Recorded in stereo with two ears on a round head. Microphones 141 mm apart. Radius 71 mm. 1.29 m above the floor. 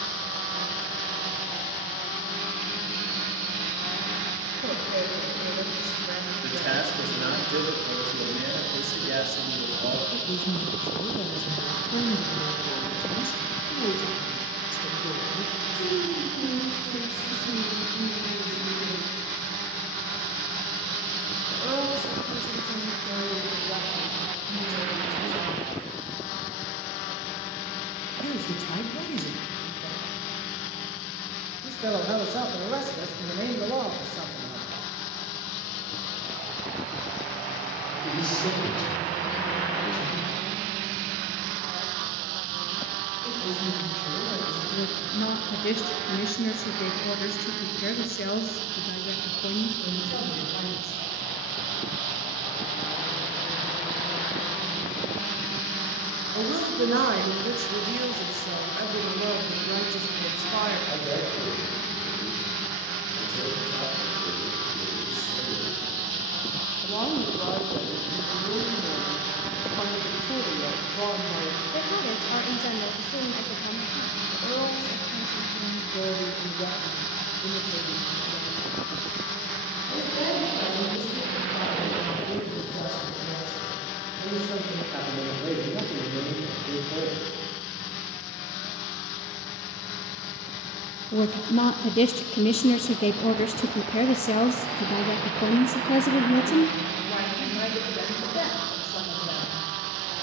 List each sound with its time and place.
4.6 s a woman speaking: 70° right (ahead or behind), 3 m
6.4 s a man speaking: 70° right (ahead or behind), 2.5 m
10.1 s a woman speaking: 35° left (ahead or behind), 1.3 m
15.7 s a woman speaking: 80° left, 4 m
21.5 s a woman speaking: 20° right (ahead or behind), 2 m
28.2 s a man speaking: 35° left (ahead or behind), 1.4 m
31.6 s a man speaking: 20° right (ahead or behind), 1.3 m
38.0 s a man speaking: 30° left (ahead or behind), 4 m
43.2 s a woman speaking: centre (ahead or behind), 7 m
44.7 s a woman speaking: 65° left (ahead or behind), 1.5 m
49.8 s a woman speaking: 70° left (ahead or behind), 6 m
56.3 s a woman speaking: 70° right (ahead or behind), 1.4 m
60.9 s a man speaking: 20° left (ahead or behind), 7.5 m
66.8 s a woman speaking: 15° left (ahead or behind), 2 m
71.7 s a woman speaking: 45° left (ahead or behind), 1.0 m
74.3 s a woman speaking: 40° left (ahead or behind), 1.2 m
79.9 s a woman speaking: 50° left (ahead or behind), 9.5 m
84.9 s a man speaking: 5° right (ahead or behind), 2.5 m
91.1 s a woman speaking: 40° left (ahead or behind), 0.5 m
97.1 s a woman speaking: 40° left (ahead or behind), 4 m